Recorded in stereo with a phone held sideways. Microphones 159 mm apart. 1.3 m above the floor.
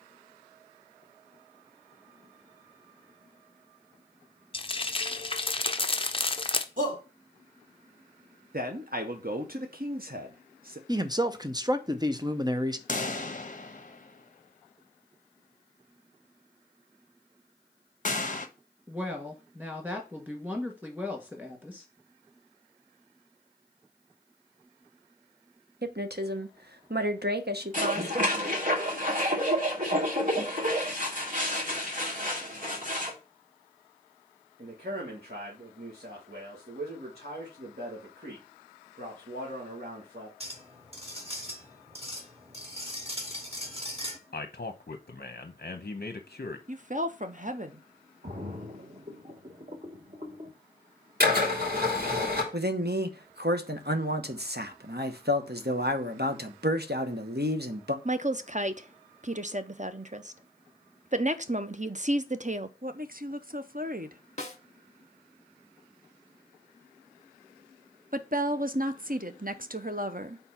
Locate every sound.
4.5 s frying: 35° left (ahead or behind), 0.5 m
6.8 s a shout: 55° right (ahead or behind), 2.5 m
8.5 s a man speaking: 65° right (ahead or behind), 0.8 m
10.9 s a man speaking: 25° right (ahead or behind), 0.6 m
12.9 s a pop: 50° left (ahead or behind), 0.7 m
18.9 s a woman speaking: 10° right (ahead or behind), 1.8 m
25.8 s a woman speaking: 80° right, 0.7 m
27.7 s dishes clattering: 55° right (ahead or behind), 2.5 m
34.6 s a man speaking: 80° right, 1.9 m
40.4 s a clink: 40° right (ahead or behind), 2.5 m
44.3 s a man speaking: 65° left (ahead or behind), 0.7 m
46.7 s a woman speaking: 50° right (ahead or behind), 0.7 m
48.2 s a splash: 45° right (ahead or behind), 1.2 m
51.2 s a drill: 70° right (ahead or behind), 3 m
52.5 s a man speaking: 80° right, 0.9 m
58.0 s a woman speaking: 45° right (ahead or behind), 0.5 m
62.8 s a woman speaking: 60° right (ahead or behind), 0.6 m
64.4 s a snare drum: 45° left (ahead or behind), 1.0 m
68.1 s a woman speaking: 60° right (ahead or behind), 0.6 m